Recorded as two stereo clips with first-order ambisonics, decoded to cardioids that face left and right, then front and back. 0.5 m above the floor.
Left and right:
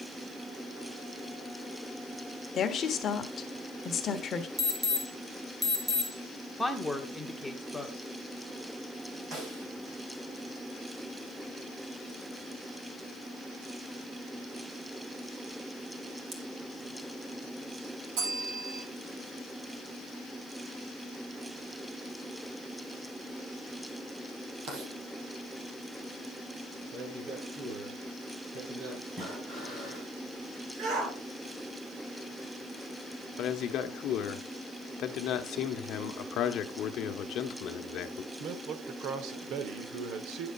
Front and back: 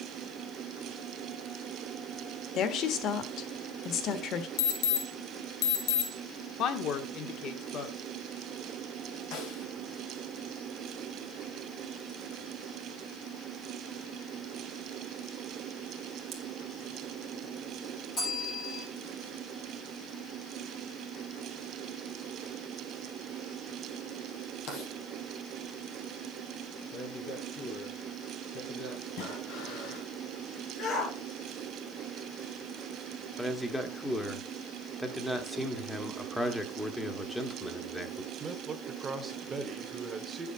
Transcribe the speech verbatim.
There she stopped and stuffed her. Fine word indicates both. But as he got cooler, that did not seem to him a project worthy of a gentleman exactly. Smith looked across at Betty, who had secretly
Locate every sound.
2.5 s a woman speaking: 35° left, 1.3 m
4.6 s an alarm: 5° right, 2 m
6.6 s a woman speaking: 5° left, 1.2 m
9.3 s a snare drum: 35° right, 4 m
16.3 s a pop: 140° right, 2 m
18.2 s a bell: 65° right, 8 m
24.7 s writing: 40° right, 4 m
26.9 s a man speaking: 60° right, 6.5 m
29.1 s breathing: 25° right, 4 m
30.8 s a shout: 50° right, 8.5 m
33.4 s a man speaking: 85° left, 1.0 m
38.3 s a man speaking: 115° right, 1.2 m